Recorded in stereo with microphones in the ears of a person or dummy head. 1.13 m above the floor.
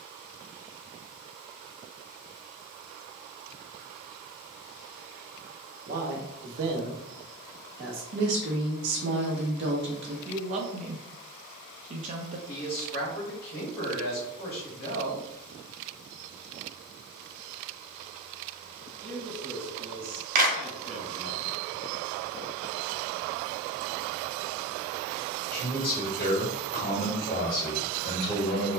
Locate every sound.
5.9 s a man speaking: 50° right (ahead or behind), 0.9 m; by 8.0 s 65° right (ahead or behind), 1.1 m
8.1 s a woman speaking: 55° right (ahead or behind), 0.8 m
10.2 s a woman speaking: 35° right (ahead or behind), 0.7 m
12.5 s a man speaking: 50° left (ahead or behind), 1.6 m
19.0 s a man speaking: 50° right (ahead or behind), 1.3 m
20.4 s a clap: 50° right (ahead or behind), 1.0 m
25.5 s a man speaking: 45° left (ahead or behind), 1.7 m